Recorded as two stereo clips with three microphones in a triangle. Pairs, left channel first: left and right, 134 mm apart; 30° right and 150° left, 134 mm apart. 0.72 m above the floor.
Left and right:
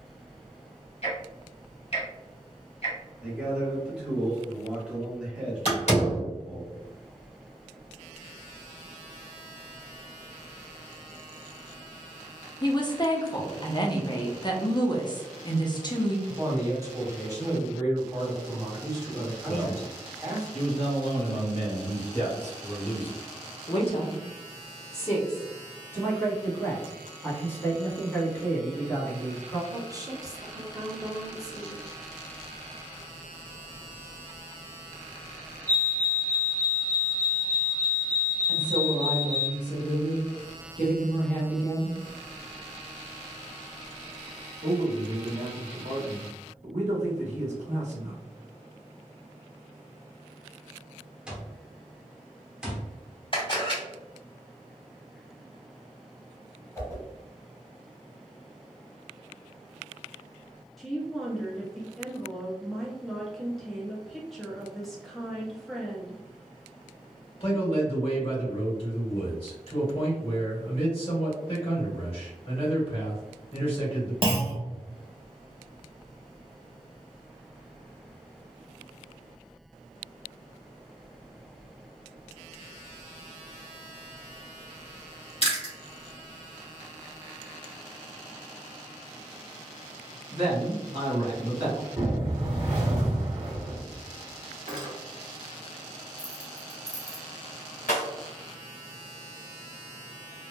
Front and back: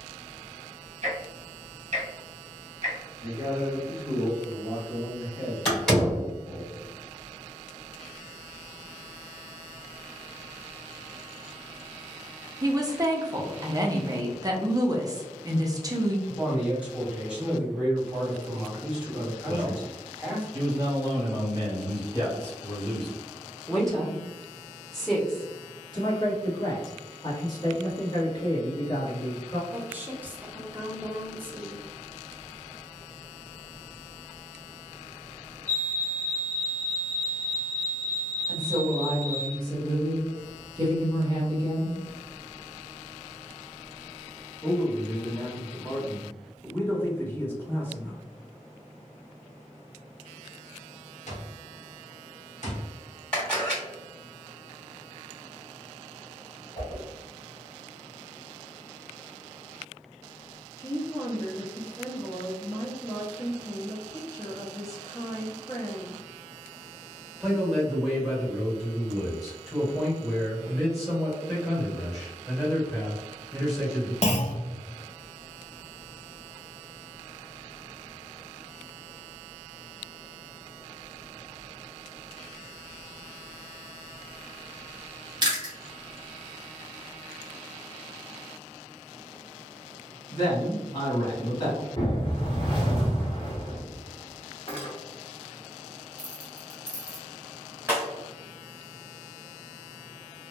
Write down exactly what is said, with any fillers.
They got out the tool and walked along the hedge. He was thankful, at any rate, that Lewis and his two... upon the exportation of the greater part of commodities to other countries. Well, he was not alone among men whose debts were losing. Winter. Six. To my great regret, I can state nothing very clearly regarding the proper ships that are going down the sea. And so will I, William, said Lily, giving him her hand again. Ogilvy has been acting to pardon, but we don't think that he is class enough. Jean wondered if the envelope might not contain a picture of his kind friend. Plato led the way by the road through the woods, to a point where, amid somewhat thick underbrush, another path intersected the... Then I rang the bell.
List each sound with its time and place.
1.0 s ticking: 120° left, 0.9 m
3.2 s a man speaking: 165° right, 1.1 m
5.7 s a door slam: 55° left, 1.7 m
12.6 s a woman speaking: 110° left, 0.5 m
16.3 s a man speaking: 135° right, 1.3 m
19.5 s a man speaking: 90° left, 1.9 m
23.7 s a woman speaking: 55° left, 1.4 m
25.9 s a man speaking: 20° left, 1.4 m
29.7 s a woman speaking: 140° right, 0.7 m
35.7 s a fire alarm: 90° right, 1.6 m
38.5 s a woman speaking: 100° left, 1.9 m
44.6 s a man speaking: 105° right, 1.0 m
51.3 s an alarm clock: 5° right, 0.8 m
53.3 s a camera shutter: 50° left, 1.8 m
56.8 s a whoosh: 25° left, 1.3 m
60.8 s a woman speaking: straight ahead, 0.8 m
67.4 s a man speaking: 60° left, 1.8 m
74.2 s a clunk: 50° right, 0.7 m
85.4 s chewing: 105° left, 1.1 m
90.3 s a man speaking: 75° right, 1.5 m
92.0 s a whoosh: 65° right, 1.3 m
94.7 s cutlery clinking: 80° right, 0.9 m
96.2 s keys jangling: 25° left, 0.6 m
97.9 s breaking glass: 75° left, 1.6 m